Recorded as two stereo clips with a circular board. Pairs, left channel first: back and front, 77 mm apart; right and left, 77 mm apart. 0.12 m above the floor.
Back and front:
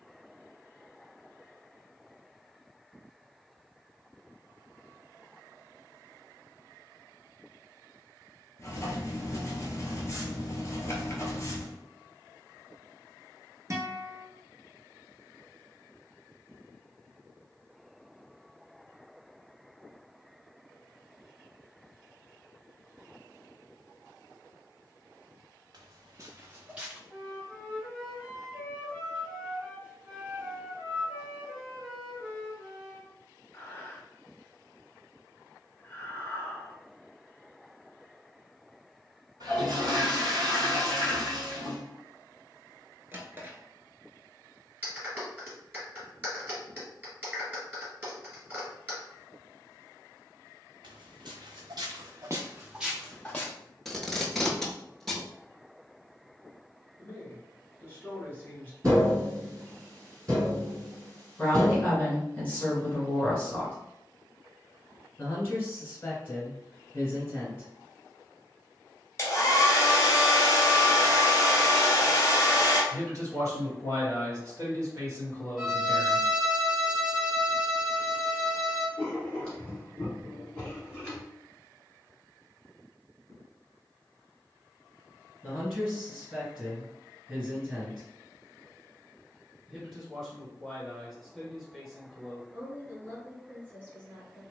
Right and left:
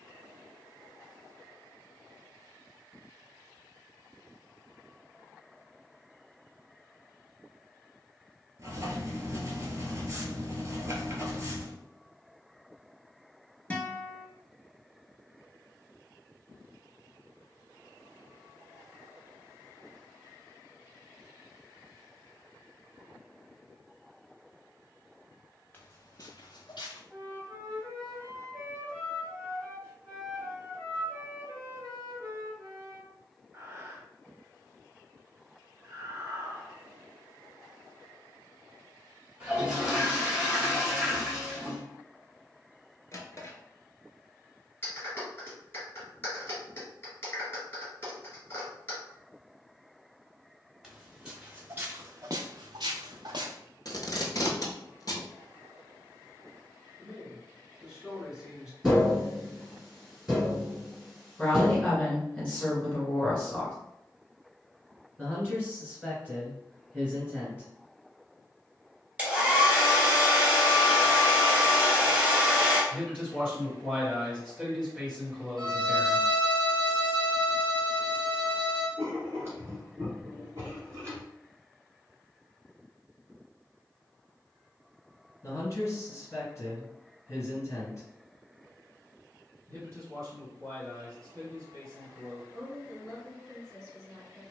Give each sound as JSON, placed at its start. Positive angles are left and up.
{"t": 8.6, "sound": "writing", "azimuth_deg": 135, "distance_m": 0.8}
{"t": 13.7, "sound": "a guitar", "azimuth_deg": -25, "distance_m": 0.6}
{"t": 25.7, "sound": "footsteps", "azimuth_deg": -25, "distance_m": 0.7}
{"t": 27.1, "sound": "a flute", "azimuth_deg": 55, "distance_m": 1.6}
{"t": 33.5, "sound": "breathing", "azimuth_deg": 125, "distance_m": 0.6}
{"t": 39.4, "sound": "a toilet flushing", "azimuth_deg": 15, "distance_m": 1.0}
{"t": 43.1, "sound": "a drawer", "azimuth_deg": -55, "distance_m": 0.5}
{"t": 44.8, "sound": "a clap", "azimuth_deg": -55, "distance_m": 1.6}
{"t": 50.8, "sound": "footsteps", "azimuth_deg": 5, "distance_m": 1.2}
{"t": 53.9, "sound": "tape being pulled", "azimuth_deg": -95, "distance_m": 0.6}
{"t": 57.0, "sound": "a man speaking", "azimuth_deg": 160, "distance_m": 1.1}
{"t": 58.8, "sound": "tapping", "azimuth_deg": 10, "distance_m": 1.9}
{"t": 61.4, "sound": "a woman speaking", "azimuth_deg": -150, "distance_m": 1.5}
{"t": 65.2, "sound": "a man speaking", "azimuth_deg": 150, "distance_m": 1.6}
{"t": 69.2, "sound": "a hair dryer", "azimuth_deg": 155, "distance_m": 0.9}
{"t": 72.9, "sound": "a man speaking", "azimuth_deg": 5, "distance_m": 1.8}
{"t": 75.6, "sound": "a violin", "azimuth_deg": 80, "distance_m": 1.0}
{"t": 79.0, "sound": "writing", "azimuth_deg": 110, "distance_m": 1.5}
{"t": 85.4, "sound": "a man speaking", "azimuth_deg": -75, "distance_m": 1.9}
{"t": 89.7, "sound": "a man speaking", "azimuth_deg": 100, "distance_m": 1.5}
{"t": 92.5, "sound": "a woman speaking", "azimuth_deg": -30, "distance_m": 1.8}